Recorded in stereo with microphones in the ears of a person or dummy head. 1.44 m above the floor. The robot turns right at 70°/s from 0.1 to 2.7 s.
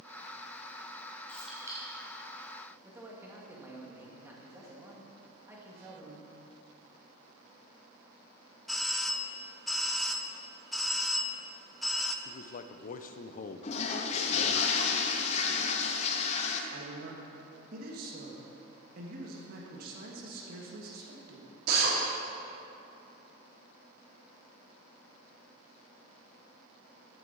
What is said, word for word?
But though I cannot get my own name, not possessing one, I can tell them. It was like a voice from home. I remember. It is so. And here is a fact which science has scarcely suspected.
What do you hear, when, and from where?
1.3 s keys jangling: 10° left (ahead or behind), 2.5 m; by 1.8 s 25° right (ahead or behind), 2.5 m
2.8 s a man speaking: 10° right (ahead or behind), 1.9 m
8.7 s a doorbell: centre (ahead or behind), 0.6 m
12.2 s a man speaking: 45° left (ahead or behind), 0.5 m
13.6 s a toilet flushing: 40° left (ahead or behind), 0.9 m
16.7 s a man speaking: 55° right (ahead or behind), 1.5 m
21.7 s a drill: 65° right (ahead or behind), 3 m